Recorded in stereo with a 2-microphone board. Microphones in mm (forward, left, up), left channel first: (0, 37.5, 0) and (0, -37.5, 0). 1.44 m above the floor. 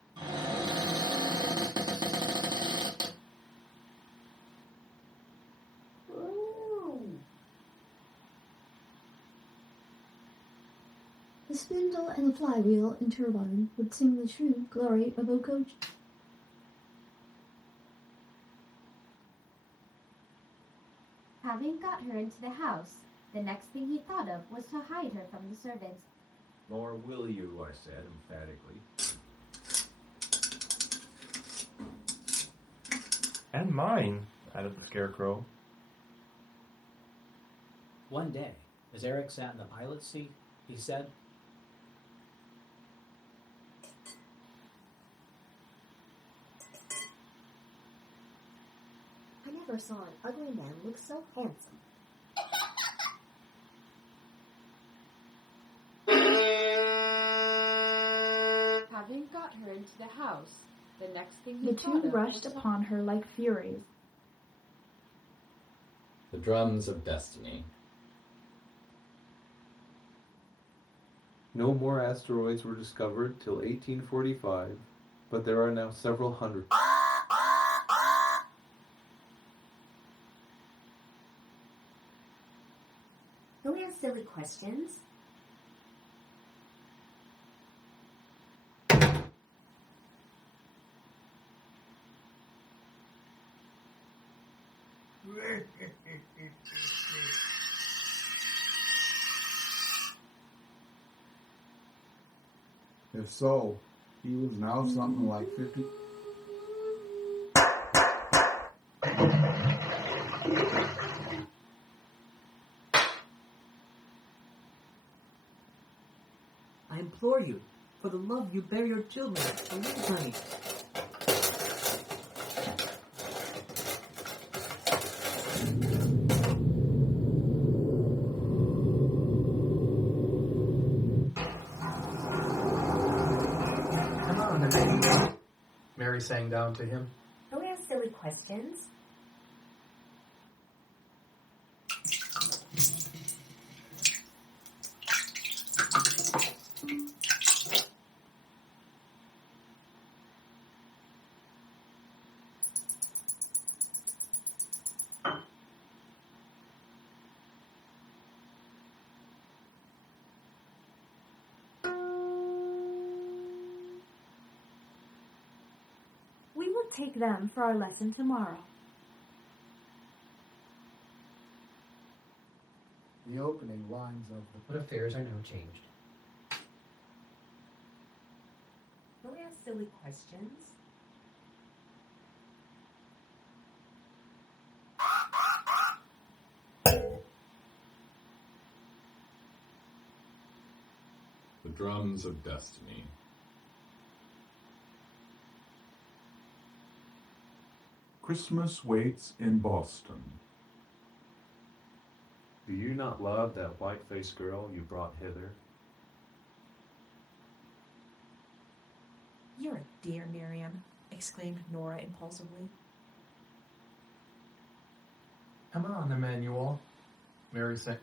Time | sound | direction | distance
0.2 | a cupboard door | 65° right (ahead or behind) | 0.9 m
6.1 | a cat meowing | 10° left (ahead or behind) | 1.3 m
11.5 | a woman speaking | 5° left (ahead or behind) | 0.6 m
15.8 | a snare drum | 40° right (ahead or behind) | 0.6 m
21.4 | a woman speaking | 45° right (ahead or behind) | 1.7 m
26.7 | a man speaking | 75° right (ahead or behind) | 1.0 m
29.0 | tapping | centre (ahead or behind) | 0.8 m
33.5 | a man speaking | 20° right (ahead or behind) | 0.5 m
38.1 | a man speaking | 65° left (ahead or behind) | 0.8 m
43.8 | a clink | 35° left (ahead or behind) | 0.7 m
49.4 | a woman speaking | 50° right (ahead or behind) | 0.9 m
52.4 | laughter | 75° left (ahead or behind) | 0.5 m
56.1 | a violin | 65° left (ahead or behind) | 0.6 m
58.9 | a woman speaking | 65° right (ahead or behind) | 0.6 m
61.6 | a woman speaking | 15° left (ahead or behind) | 0.6 m
66.3 | a man speaking | 80° left | 0.8 m
71.5 | a man speaking | 60° left (ahead or behind) | 0.6 m
76.7 | an alarm | 10° right (ahead or behind) | 1.2 m
83.6 | a woman speaking | 80° right | 0.9 m
88.9 | a door slam | 10° right (ahead or behind) | 0.7 m
95.2 | laughter | 30° left (ahead or behind) | 1.5 m
96.7 | cutlery clinking | 55° right (ahead or behind) | 1.3 m
103.1 | a man speaking | 35° right (ahead or behind) | 0.6 m
104.8 | singing | 5° left (ahead or behind) | 0.7 m
107.5 | a gunshot | 40° left (ahead or behind) | 0.5 m
109.0 | a splash | 45° right (ahead or behind) | 1.4 m
112.9 | a clap | 10° left (ahead or behind) | 1.2 m
116.9 | a man speaking | 50° right (ahead or behind) | 1.2 m
119.3 | a drawer | centre (ahead or behind) | 0.9 m
125.5 | breathing | 75° left (ahead or behind) | 0.7 m
131.4 | a sliding door | 45° right (ahead or behind) | 1.5 m
134.3 | a man speaking | 15° left (ahead or behind) | 1.3 m
137.5 | a woman speaking | 25° left (ahead or behind) | 1.4 m
141.9 | dripping | 10° right (ahead or behind) | 0.6 m
146.8 | a ringtone | 5° right (ahead or behind) | 1.3 m
152.6 | ticking | 35° right (ahead or behind) | 1.5 m
155.2 | a piano | 50° right (ahead or behind) | 1.4 m
161.8 | a guitar | 60° left (ahead or behind) | 0.7 m
166.6 | a woman speaking | 20° left (ahead or behind) | 0.6 m
173.2 | a man speaking | 60° right (ahead or behind) | 1.2 m
174.7 | a man speaking | 50° right (ahead or behind) | 1.5 m
176.5 | a snare drum | 40° right (ahead or behind) | 0.8 m
179.2 | a woman speaking | 20° left (ahead or behind) | 1.4 m
185.0 | an alarm | 45° right (ahead or behind) | 1.5 m
186.8 | a clunk | 35° left (ahead or behind) | 0.5 m
191.6 | a man speaking | 75° left (ahead or behind) | 0.7 m
198.2 | a man speaking | 30° right (ahead or behind) | 1.0 m
202.7 | a man speaking | 50° left (ahead or behind) | 0.7 m
209.6 | a woman speaking | 5° left (ahead or behind) | 0.7 m
215.7 | a man speaking | 20° right (ahead or behind) | 1.3 m